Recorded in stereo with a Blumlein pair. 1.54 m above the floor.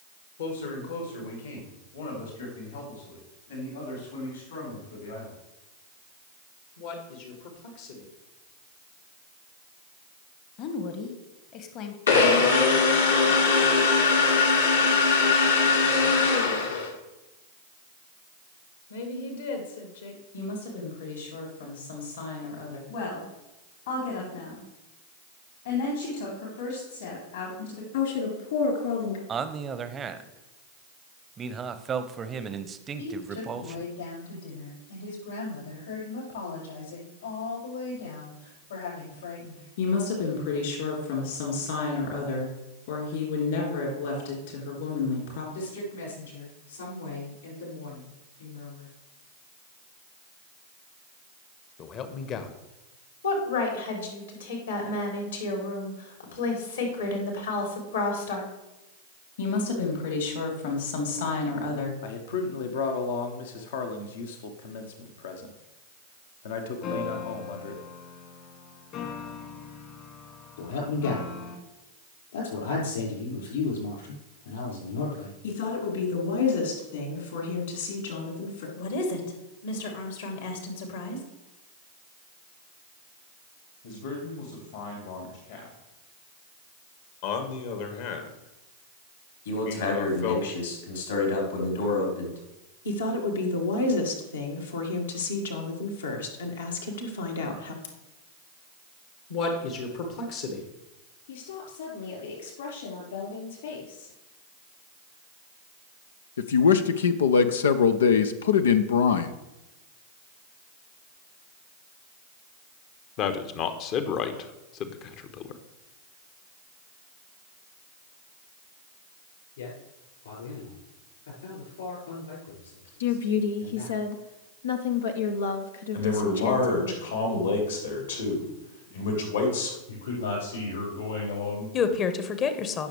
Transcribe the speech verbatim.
Closer and closer we came, one of us drifting helplessly, and the other swimming strongly for the island. What is your perplexity? Dunwoody, exclaimed. Maybe he did, said Jake. You must have been pretty sure from some sign or other. Well, I'll get up now. And then she took her first step out into the... How should a poor crawling... On the other hand, Minha felt for him an instinctive he repulsion. He took down to dinner, and his grandmother heard him apologizing all the way down for having frightened her. You must have been pretty sure from some sign or other, or he would never have left it to her womanly prop. District messenger, some way in the morning, he murmured. So help me God. What right had you to take that man into your room, a place sacred in the palace of Graustark? You must have been pretty sure from some sign or other. I had prudently brought along Missus Harling's useful commencement present, and I took Lena home under it. So help me God. That's what I'd say to you if he was Marshal, and I was in your place. He thought it would be the wisest thing for him to see Jonathan first. What is it? Mister Armstrong asked in surprise. His burden was a fine varnish cap. On the other hand, he looked tired and anxious and started up when the door opened. He thought it would be the wisest thing for him to see Jonathan first and ask him to find out how... What is your perplexity? He stopped suddenly at the expression on Belvane's face. If you wish to keep a leg several days, put it in brine. That is not said right, said the caterpillar. Yet, Fabian, I found a far unlikely. Dear beauty, he said, nothing but your love could have and disenchanted. There were large, calm lakes there, too, in which whites... You could not see her going alone. You appear to forget yourself.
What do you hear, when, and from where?
0.4 s a man speaking: 60° left, 2 m
6.8 s a man speaking: 60° left, 2 m
10.6 s a woman speaking: 40° left, 1.6 m
12.1 s a blender: 70° left, 2.5 m
18.9 s a woman speaking: 65° left, 3 m
20.3 s a woman speaking: 65° left, 3.5 m
22.9 s a woman speaking: 60° left, 3 m
27.9 s a woman speaking: 55° left, 4 m
29.3 s a man speaking: 20° right, 0.9 m
33.0 s a woman speaking: 60° left, 6.5 m
39.8 s a woman speaking: 55° left, 4 m
45.5 s a woman speaking: 65° left, 6.5 m
51.8 s a man speaking: 30° left, 1.2 m
53.2 s a woman speaking: 65° left, 3.5 m
59.4 s a woman speaking: 60° left, 3.5 m
62.0 s a man speaking: 55° left, 1.3 m
66.8 s a piano: 40° left, 1.9 m
70.6 s a man speaking: 60° left, 5.5 m
75.4 s a woman speaking: 60° left, 4.5 m
78.8 s a woman speaking: 60° left, 2.5 m
83.8 s a man speaking: 55° left, 2.5 m
87.2 s a man speaking: 50° left, 1.8 m
89.5 s a man speaking: 65° left, 4.5 m
92.8 s a woman speaking: 65° left, 2 m
97.8 s scissors: 65° left, 1.5 m
99.3 s a man speaking: 55° left, 1.6 m
101.3 s a woman speaking: 60° left, 5 m
106.4 s a man speaking: 65° left, 0.6 m
113.2 s a man speaking: 35° left, 1.1 m
119.6 s a man speaking: 60° left, 6 m
123.0 s a woman speaking: 65° left, 1.0 m
125.9 s a man speaking: 65° left, 3.5 m
129.9 s a man speaking: 60° left, 6.5 m
131.7 s a woman speaking: 30° left, 1.2 m